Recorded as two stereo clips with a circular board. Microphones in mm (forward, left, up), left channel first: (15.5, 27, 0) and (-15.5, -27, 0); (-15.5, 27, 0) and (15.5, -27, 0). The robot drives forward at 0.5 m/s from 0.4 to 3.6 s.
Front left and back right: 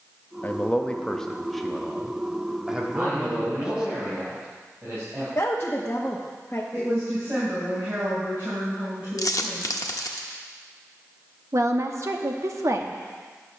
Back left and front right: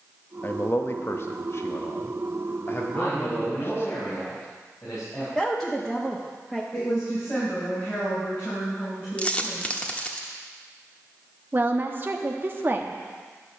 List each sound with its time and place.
0.4 s a man speaking: 100° left, 0.6 m; by 3.9 s 165° left, 1.8 m
2.9 s a man speaking: straight behind, 3.5 m
5.3 s a woman speaking: 35° left, 0.9 m
6.7 s a woman speaking: 175° left, 3.5 m
9.2 s a dropped coin: 50° left, 0.8 m
11.5 s a woman speaking: 110° right, 0.8 m